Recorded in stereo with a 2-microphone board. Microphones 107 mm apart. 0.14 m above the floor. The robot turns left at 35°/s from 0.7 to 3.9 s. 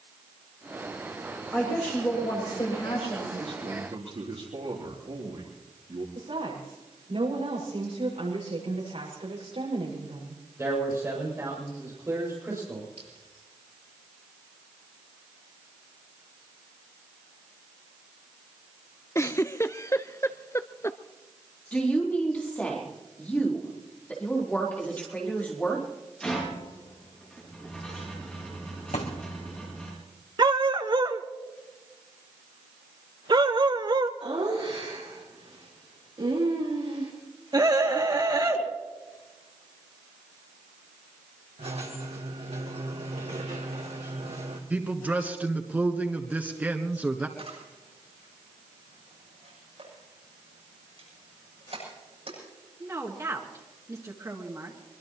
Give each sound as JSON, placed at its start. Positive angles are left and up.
{"t": 1.5, "sound": "a woman speaking", "azimuth_deg": 175, "distance_m": 9.5}
{"t": 3.4, "sound": "a man speaking", "side_deg": -60, "distance_m": 4.0}
{"t": 6.2, "sound": "a woman speaking", "side_deg": -70, "distance_m": 7.0}
{"t": 10.6, "sound": "a man speaking", "side_deg": -25, "distance_m": 6.5}
{"t": 13.0, "sound": "a clink", "side_deg": -85, "distance_m": 7.0}
{"t": 19.1, "sound": "a giggle", "side_deg": 25, "distance_m": 0.5}
{"t": 21.7, "sound": "a woman speaking", "side_deg": 15, "distance_m": 5.0}
{"t": 26.2, "sound": "a rattle", "side_deg": 10, "distance_m": 5.5}
{"t": 28.9, "sound": "a thud", "side_deg": 80, "distance_m": 3.0}
{"t": 30.4, "sound": "a dog barking", "side_deg": -45, "distance_m": 0.8}
{"t": 34.2, "sound": "laughter", "side_deg": -60, "distance_m": 4.5}
{"t": 37.5, "sound": "a scream", "side_deg": -40, "distance_m": 2.5}
{"t": 41.6, "sound": "a squeak", "side_deg": -80, "distance_m": 2.5}
{"t": 44.7, "sound": "a man speaking", "side_deg": -15, "distance_m": 1.4}
{"t": 47.4, "sound": "a camera shutter", "side_deg": -70, "distance_m": 8.5}
{"t": 52.8, "sound": "a woman speaking", "side_deg": -30, "distance_m": 2.0}